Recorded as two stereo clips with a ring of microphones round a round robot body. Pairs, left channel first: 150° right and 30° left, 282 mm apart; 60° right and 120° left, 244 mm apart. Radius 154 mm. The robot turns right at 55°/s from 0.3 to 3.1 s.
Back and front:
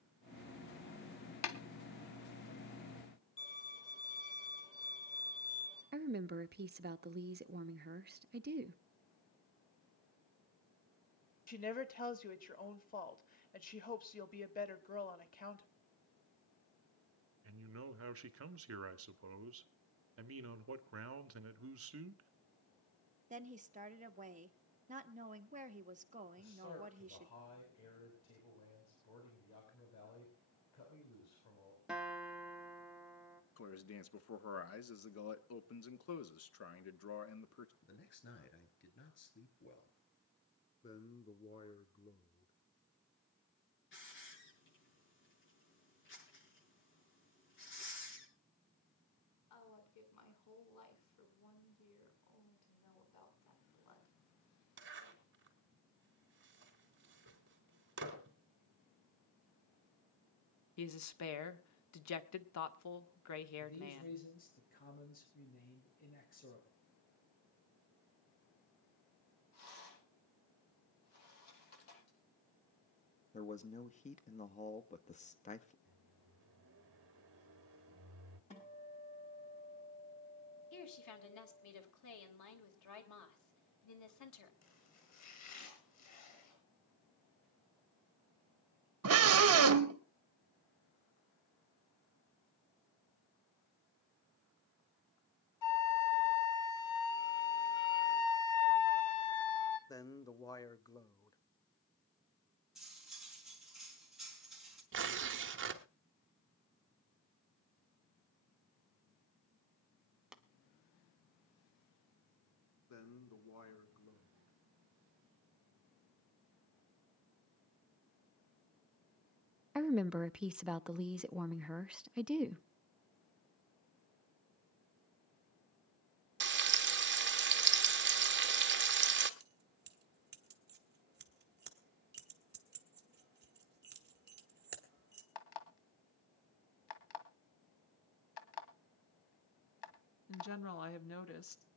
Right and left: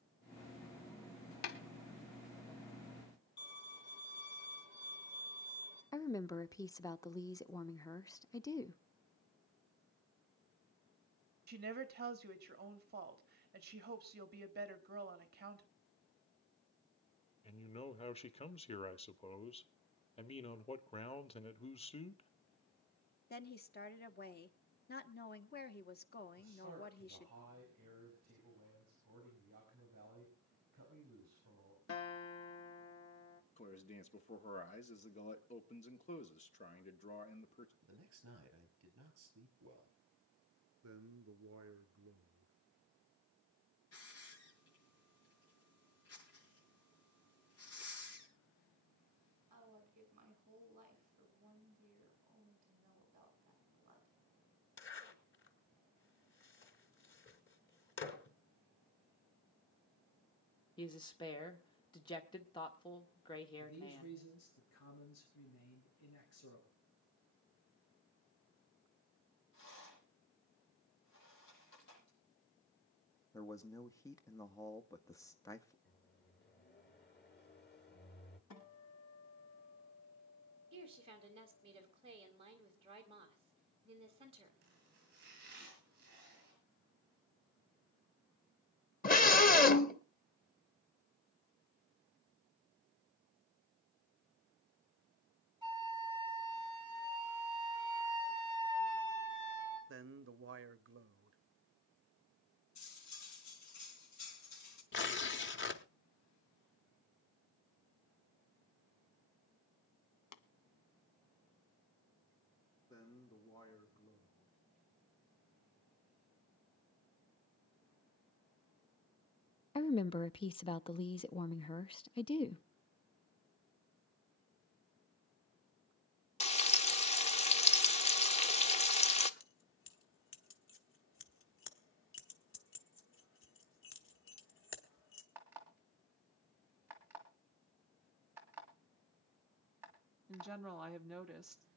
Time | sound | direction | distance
1.4 | tapping | 115° right | 1.8 m
3.4 | a violin | 80° right | 8.5 m
5.9 | a woman speaking | 10° left | 0.9 m
11.5 | a woman speaking | 160° left | 1.7 m
17.4 | a man speaking | 5° left | 1.2 m
23.3 | a woman speaking | 25° right | 1.3 m
26.4 | a man speaking | straight behind | 5 m
31.9 | a guitar | 55° right | 2.0 m
33.6 | a man speaking | 120° right | 1.2 m
37.8 | a man speaking | 160° left | 3.5 m
40.8 | a man speaking | 145° left | 1.9 m
43.9 | a hiss | 100° right | 7 m
49.5 | a woman speaking | straight behind | 6 m
54.8 | a zipper | 20° right | 4 m
60.8 | a woman speaking | 130° right | 1.4 m
63.6 | a man speaking | 90° right | 3.5 m
69.5 | a rattle | 115° right | 7.5 m
73.3 | a man speaking | 120° right | 1.1 m
75.8 | a microwave | 15° right | 2 m
78.5 | a guitar | 80° right | 8.5 m
80.7 | a woman speaking | 170° right | 3.5 m
84.6 | chopping | 175° left | 9 m
89.0 | a scream | 5° right | 1.8 m
95.6 | a flute | 165° right | 4.5 m
99.9 | a man speaking | 135° left | 1.0 m
102.8 | cutlery clinking | 60° right | 4 m
104.9 | tearing paper | 20° right | 1.4 m
110.3 | tapping | 60° right | 0.8 m
112.9 | a man speaking | 135° right | 2.5 m
119.8 | a woman speaking | 50° right | 0.5 m
126.4 | frying | 5° right | 1.1 m
129.4 | keys jangling | 25° right | 1.6 m
135.3 | an alarm clock | 155° right | 1.9 m
140.3 | a woman speaking | 150° right | 1.2 m